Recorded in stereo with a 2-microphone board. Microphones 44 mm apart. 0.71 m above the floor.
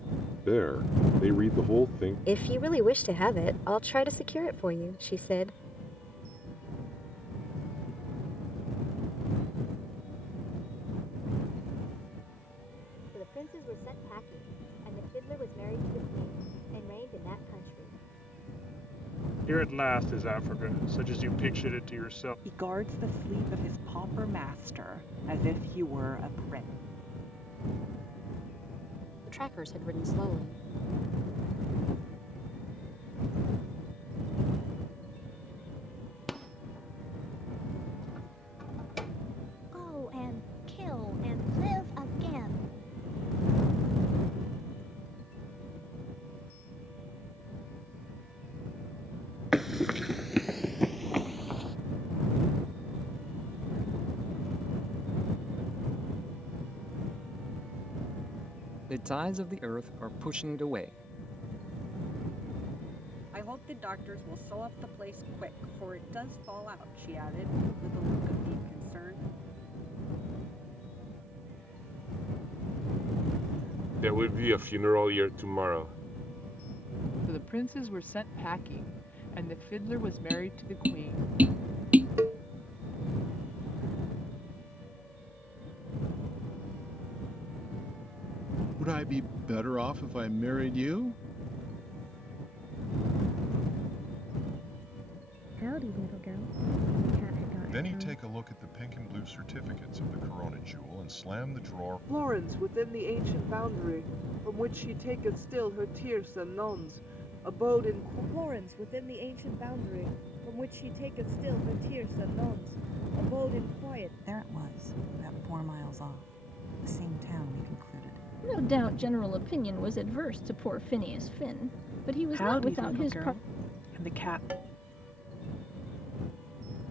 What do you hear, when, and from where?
0.5 s a man speaking: 20° left (ahead or behind)
2.3 s a woman speaking: 35° left (ahead or behind)
13.1 s a woman speaking: 55° left (ahead or behind)
19.5 s a man speaking: 25° left (ahead or behind)
22.4 s a woman speaking: 55° right (ahead or behind)
29.3 s a woman speaking: centre (ahead or behind)
36.3 s a rattle: 5° left (ahead or behind)
39.7 s a woman speaking: centre (ahead or behind)
49.5 s running footsteps: 10° right (ahead or behind); by 51.8 s centre (ahead or behind)
58.9 s a man speaking: 20° right (ahead or behind)
63.3 s a woman speaking: 40° right (ahead or behind)
74.0 s a man speaking: 55° right (ahead or behind)
77.3 s a woman speaking: 40° left (ahead or behind)
80.3 s tapping: 30° right (ahead or behind)
82.2 s a cowbell: 80° right
88.8 s a man speaking: 25° right (ahead or behind)
95.6 s a woman speaking: 40° right (ahead or behind)
97.7 s a man speaking: 5° right (ahead or behind)
102.1 s a woman speaking: 55° right (ahead or behind)
108.3 s a woman speaking: 60° right (ahead or behind)
114.2 s a woman speaking: 75° right (ahead or behind)
118.4 s a woman speaking: 25° left (ahead or behind)
122.3 s a woman speaking: 40° left (ahead or behind)
124.5 s a cowbell: 40° right (ahead or behind)